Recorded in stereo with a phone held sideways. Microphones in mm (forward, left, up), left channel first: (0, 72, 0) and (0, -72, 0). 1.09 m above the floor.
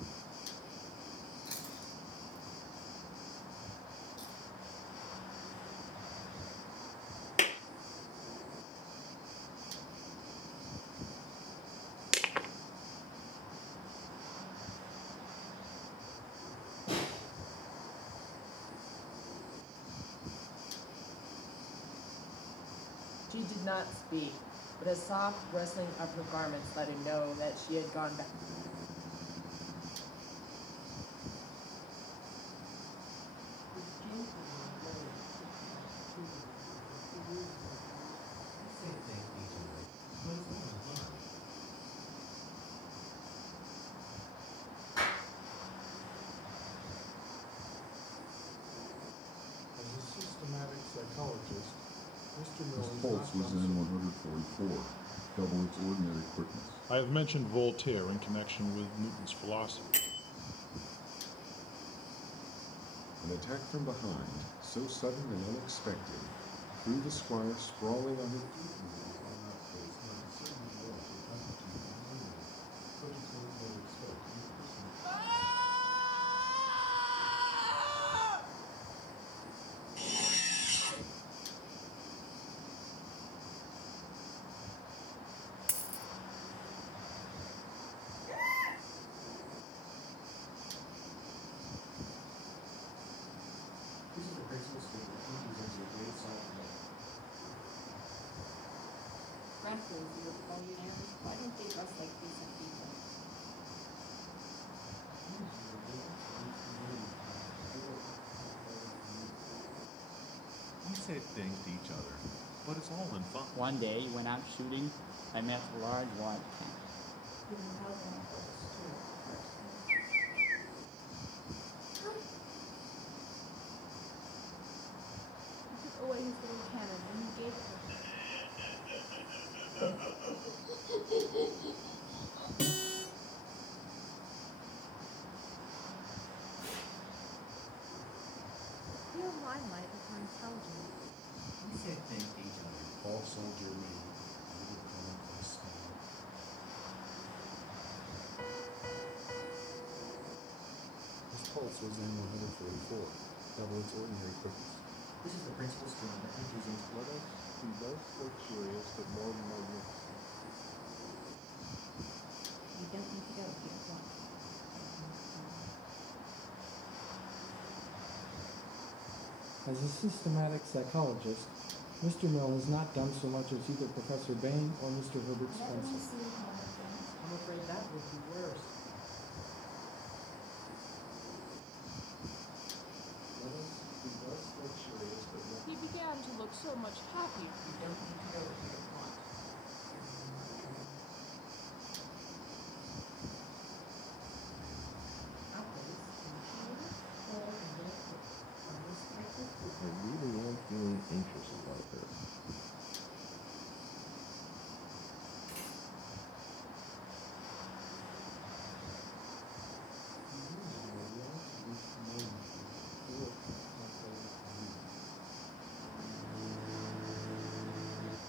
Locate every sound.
1.4 s chewing: 30° left (ahead or behind), 2.5 m
7.4 s a clap: 55° left (ahead or behind), 0.6 m
12.1 s crushing: 5° right (ahead or behind), 1.0 m
16.9 s a snare drum: 40° left (ahead or behind), 5.5 m
23.3 s a woman speaking: 20° left (ahead or behind), 1.6 m
28.3 s a gunshot: 20° right (ahead or behind), 3 m
33.7 s a woman speaking: 80° left, 6.5 m
38.6 s a man speaking: 45° left (ahead or behind), 9 m
45.0 s a clap: 25° left (ahead or behind), 9.5 m
49.8 s a man speaking: 5° right (ahead or behind), 3 m
52.8 s a man speaking: 15° right (ahead or behind), 1.1 m
56.9 s a man speaking: 40° left (ahead or behind), 0.6 m
59.9 s a bell: 55° left (ahead or behind), 1.4 m
63.2 s a man speaking: 25° left (ahead or behind), 1.2 m
68.5 s a man speaking: 45° left (ahead or behind), 6.5 m
75.0 s a shout: 40° right (ahead or behind), 1.5 m
80.0 s a zipper: 65° left (ahead or behind), 2 m
85.7 s a dropped coin: 15° right (ahead or behind), 0.9 m
88.3 s a baby crying: 70° left (ahead or behind), 5 m
94.1 s a man speaking: 20° left (ahead or behind), 9 m
99.6 s a woman speaking: 45° left (ahead or behind), 3 m
105.1 s a man speaking: 30° left (ahead or behind), 6 m
110.8 s a man speaking: 5° right (ahead or behind), 1.1 m
113.5 s a man speaking: 35° right (ahead or behind), 0.7 m
117.5 s a woman speaking: 40° left (ahead or behind), 6.5 m
119.9 s a bird: 15° right (ahead or behind), 1.0 m
122.0 s a gasp: 25° left (ahead or behind), 5 m
125.7 s a woman speaking: 30° right (ahead or behind), 1.0 m
127.9 s laughter: 65° left (ahead or behind), 2 m
132.6 s a guitar: 65° left (ahead or behind), 4.5 m
136.6 s tearing paper: 15° left (ahead or behind), 8 m
138.9 s a woman speaking: 10° right (ahead or behind), 0.8 m
141.6 s a man speaking: 80° left, 6.5 m
143.0 s a man speaking: 60° right (ahead or behind), 2.5 m
148.4 s a piano: 15° left (ahead or behind), 0.8 m
151.3 s a man speaking: 65° right (ahead or behind), 1.6 m
155.2 s a man speaking: 15° left (ahead or behind), 7 m
156.9 s a man speaking: 10° left (ahead or behind), 0.9 m
162.8 s a woman speaking: 50° right (ahead or behind), 0.8 m
169.7 s a man speaking: 55° right (ahead or behind), 0.8 m
175.5 s a woman speaking: 40° left (ahead or behind), 6.5 m
177.2 s a woman speaking: 25° left (ahead or behind), 3 m
183.3 s a man speaking: 25° left (ahead or behind), 9.5 m
185.7 s a woman speaking: 35° left (ahead or behind), 0.6 m
187.6 s a woman speaking: 60° left (ahead or behind), 5 m
194.2 s a sliding door: 80° right, 2.5 m
195.5 s a woman speaking: 65° left (ahead or behind), 7.5 m
199.8 s a man speaking: 60° left (ahead or behind), 0.6 m
205.5 s cutlery clinking: 70° left (ahead or behind), 2.5 m
210.3 s a man speaking: 85° left, 4 m
215.8 s a microwave: 15° right (ahead or behind), 0.6 m